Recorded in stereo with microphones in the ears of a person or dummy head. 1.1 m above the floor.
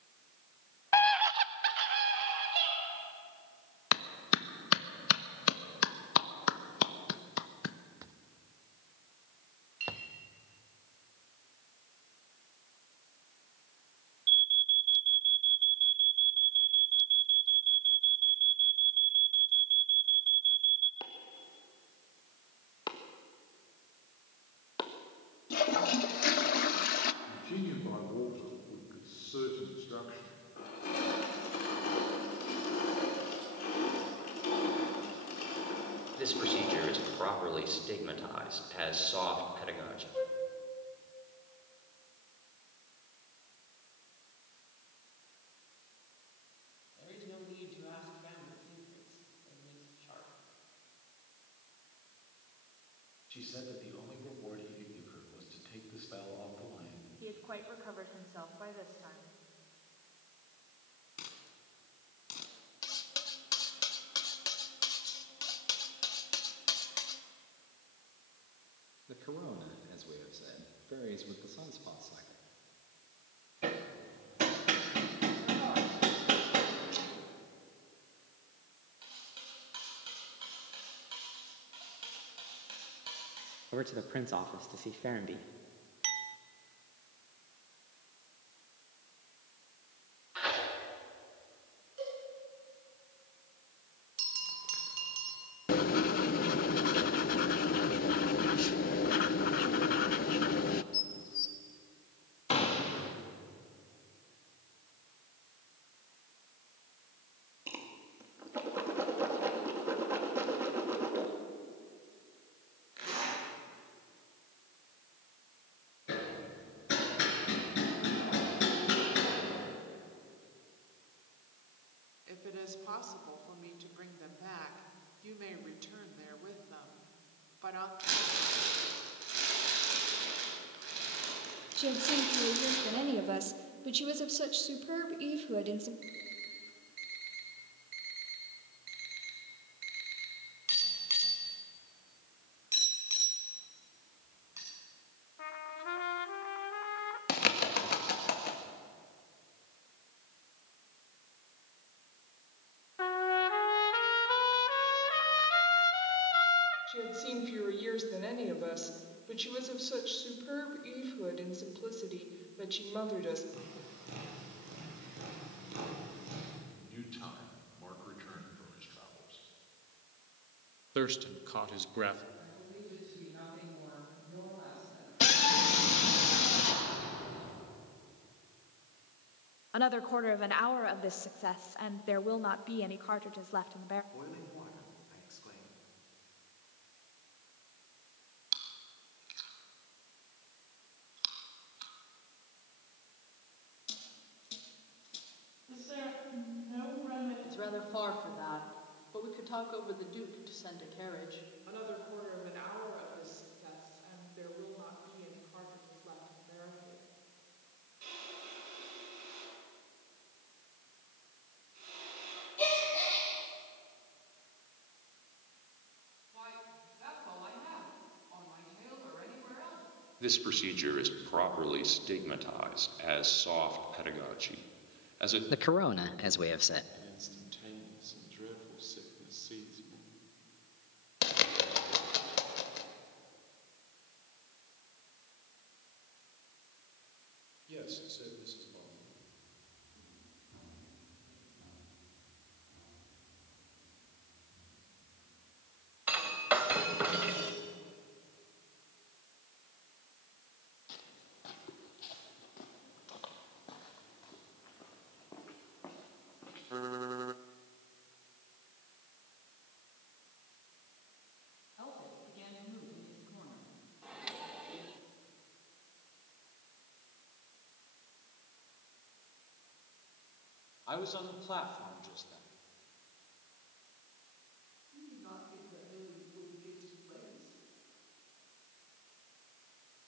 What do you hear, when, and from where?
0.9 s a scream: 15° left (ahead or behind), 0.7 m; by 2.8 s 60° right (ahead or behind), 2 m
3.9 s a clap: 75° left (ahead or behind), 0.8 m
8.0 s a thud: 20° right (ahead or behind), 0.5 m
9.8 s a clink: 40° right (ahead or behind), 8.5 m
14.3 s an alarm: 60° right (ahead or behind), 0.5 m
21.0 s chopping: 20° left (ahead or behind), 1.4 m
25.5 s a toilet flushing: 55° left (ahead or behind), 0.9 m
27.2 s a man speaking: 75° left (ahead or behind), 3 m
30.6 s crushing: 50° left (ahead or behind), 3.5 m
36.2 s a man speaking: 10° right (ahead or behind), 3.5 m
40.1 s a flute: 5° left (ahead or behind), 4.5 m
47.0 s a woman speaking: 40° left (ahead or behind), 6 m
53.3 s a man speaking: 5° left (ahead or behind), 4.5 m
57.2 s a woman speaking: 15° right (ahead or behind), 2.5 m
61.2 s a dropped coin: 55° left (ahead or behind), 2.5 m
62.8 s cutlery clinking: 25° left (ahead or behind), 1.2 m
69.1 s a man speaking: 70° right (ahead or behind), 1.2 m
73.6 s hammering: 45° right (ahead or behind), 1.5 m
76.9 s chopping: 55° right (ahead or behind), 2 m
79.0 s cutlery clinking: 30° right (ahead or behind), 4.5 m
83.7 s a man speaking: 40° right (ahead or behind), 0.6 m
86.0 s a clink: 35° right (ahead or behind), 0.5 m
90.3 s tearing paper: 10° right (ahead or behind), 7.5 m
92.0 s a cowbell: 55° right (ahead or behind), 8 m
94.2 s a bell: 55° right (ahead or behind), 3 m
95.7 s writing: 45° left (ahead or behind), 0.5 m
100.9 s dishes clattering: 85° left, 1.2 m
102.5 s a gunshot: 35° left (ahead or behind), 2.5 m
107.7 s a whoosh: 15° right (ahead or behind), 2 m
113.0 s a zipper: 30° right (ahead or behind), 7 m
116.1 s hammering: 80° left, 5.5 m
122.3 s a woman speaking: 80° right, 2.5 m
128.0 s crumpling: 85° right, 7.5 m
131.8 s a woman speaking: 35° right (ahead or behind), 1.2 m
136.0 s an alarm clock: 65° right (ahead or behind), 2.5 m
140.7 s tapping: 20° right (ahead or behind), 6 m
145.4 s a trumpet: 65° left (ahead or behind), 1.0 m
147.3 s a bird: 50° left (ahead or behind), 1.9 m
153.0 s a trumpet: 25° left (ahead or behind), 1.0 m
156.9 s a woman speaking: centre (ahead or behind), 3 m
163.5 s tapping: 80° right, 8.5 m
166.8 s a man speaking: 5° left (ahead or behind), 3.5 m
170.9 s a man speaking: 65° right (ahead or behind), 1.1 m
172.4 s a woman speaking: 85° right, 8 m
175.2 s a scream: 45° left (ahead or behind), 2 m
179.7 s a woman speaking: 55° left (ahead or behind), 0.8 m
184.1 s a man speaking: 75° left (ahead or behind), 4 m
188.5 s chewing: 50° right (ahead or behind), 1.6 m
193.9 s a dropped coin: 35° left (ahead or behind), 4 m
195.7 s a woman speaking: 40° right (ahead or behind), 9.5 m
197.4 s a woman speaking: 25° left (ahead or behind), 3 m
201.7 s a woman speaking: 70° right (ahead or behind), 2.5 m
208.0 s a drawer: 50° right (ahead or behind), 8 m
212.6 s a gasp: 15° left (ahead or behind), 8.5 m
216.3 s a woman speaking: 45° right (ahead or behind), 9.5 m
220.2 s a man speaking: 55° right (ahead or behind), 1.8 m
225.5 s a man speaking: 70° left (ahead or behind), 0.6 m
226.9 s a man speaking: 40° right (ahead or behind), 4 m
231.2 s a bird: 65° left (ahead or behind), 2.0 m
237.7 s a man speaking: 60° right (ahead or behind), 4.5 m
239.2 s running footsteps: 75° right (ahead or behind), 6 m
246.1 s breaking glass: 10° right (ahead or behind), 1.7 m
250.9 s footsteps: 50° left (ahead or behind), 1.8 m; by 256.6 s 10° left (ahead or behind), 4.5 m
256.7 s typing on a keyboard: 20° right (ahead or behind), 0.5 m
261.8 s a man speaking: 80° left, 7.5 m
264.0 s a microwave: 5° right (ahead or behind), 1.8 m
270.9 s a man speaking: 25° left (ahead or behind), 2.5 m
274.9 s a woman speaking: 60° right (ahead or behind), 9 m